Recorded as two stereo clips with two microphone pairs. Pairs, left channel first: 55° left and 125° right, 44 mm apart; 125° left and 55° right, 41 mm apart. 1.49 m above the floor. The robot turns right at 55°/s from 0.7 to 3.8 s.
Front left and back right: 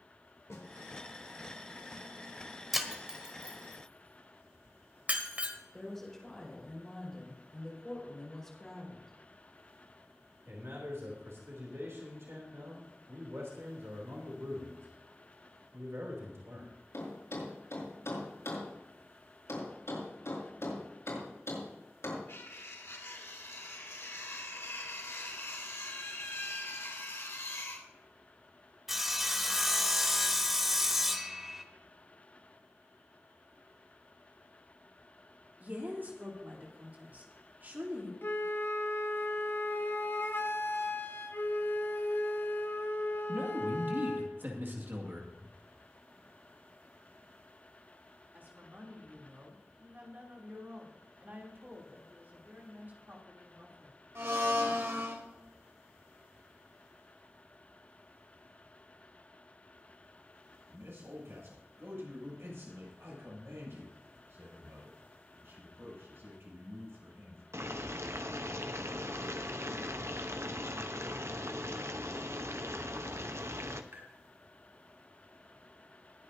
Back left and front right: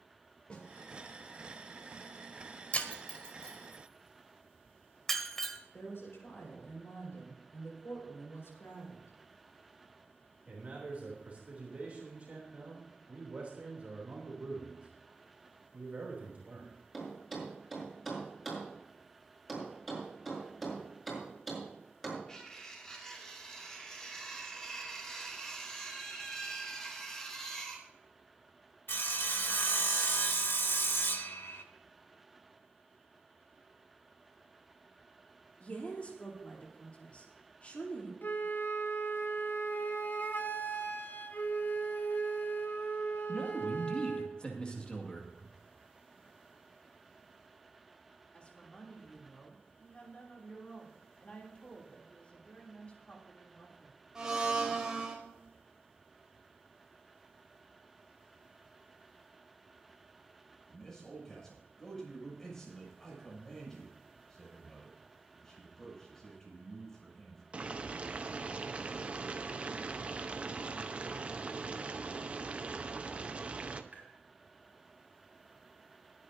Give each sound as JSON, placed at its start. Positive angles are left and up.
{"t": 0.5, "sound": "a snare drum", "azimuth_deg": 65, "distance_m": 3.0}
{"t": 2.7, "sound": "breaking glass", "azimuth_deg": 145, "distance_m": 1.4}
{"t": 5.7, "sound": "a woman speaking", "azimuth_deg": 130, "distance_m": 5.0}
{"t": 10.5, "sound": "a man speaking", "azimuth_deg": -105, "distance_m": 3.0}
{"t": 16.9, "sound": "a thud", "azimuth_deg": 40, "distance_m": 6.5}
{"t": 22.3, "sound": "cutlery clinking", "azimuth_deg": 50, "distance_m": 2.5}
{"t": 28.9, "sound": "sawing", "azimuth_deg": 150, "distance_m": 1.3}
{"t": 35.6, "sound": "a woman speaking", "azimuth_deg": -175, "distance_m": 3.5}
{"t": 38.2, "sound": "a flute", "azimuth_deg": 90, "distance_m": 1.1}
{"t": 43.3, "sound": "a man speaking", "azimuth_deg": -170, "distance_m": 2.0}
{"t": 45.3, "sound": "a cupboard door", "azimuth_deg": 120, "distance_m": 6.5}
{"t": 48.3, "sound": "a woman speaking", "azimuth_deg": -175, "distance_m": 3.0}
{"t": 54.1, "sound": "a blender", "azimuth_deg": -125, "distance_m": 3.0}
{"t": 60.7, "sound": "a man speaking", "azimuth_deg": -155, "distance_m": 7.0}
{"t": 67.5, "sound": "boiling", "azimuth_deg": -115, "distance_m": 0.8}
{"t": 73.9, "sound": "tapping", "azimuth_deg": -110, "distance_m": 5.0}